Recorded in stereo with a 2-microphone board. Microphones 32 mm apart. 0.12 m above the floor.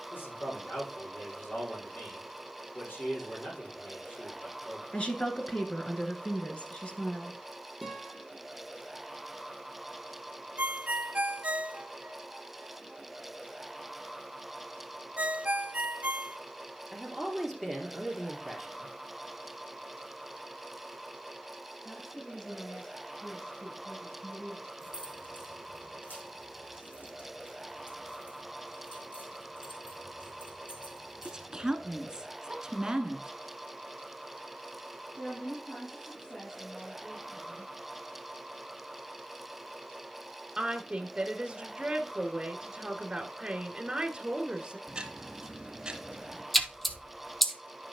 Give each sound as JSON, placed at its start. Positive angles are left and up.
{"t": 0.1, "sound": "a man speaking", "side_deg": 70, "distance_m": 6.0}
{"t": 4.9, "sound": "a woman speaking", "side_deg": 35, "distance_m": 1.8}
{"t": 7.8, "sound": "a guitar", "side_deg": 10, "distance_m": 3.0}
{"t": 10.6, "sound": "a ringtone", "side_deg": -50, "distance_m": 1.2}
{"t": 16.9, "sound": "a man speaking", "side_deg": 0, "distance_m": 3.0}
{"t": 21.8, "sound": "a woman speaking", "side_deg": 30, "distance_m": 4.5}
{"t": 24.8, "sound": "keys jangling", "side_deg": 75, "distance_m": 4.5}
{"t": 31.2, "sound": "a woman speaking", "side_deg": -20, "distance_m": 1.2}
{"t": 35.2, "sound": "a woman speaking", "side_deg": 50, "distance_m": 4.5}
{"t": 40.6, "sound": "a woman speaking", "side_deg": -20, "distance_m": 1.2}
{"t": 44.9, "sound": "ticking", "side_deg": -25, "distance_m": 1.7}
{"t": 46.5, "sound": "a splash", "side_deg": 0, "distance_m": 1.0}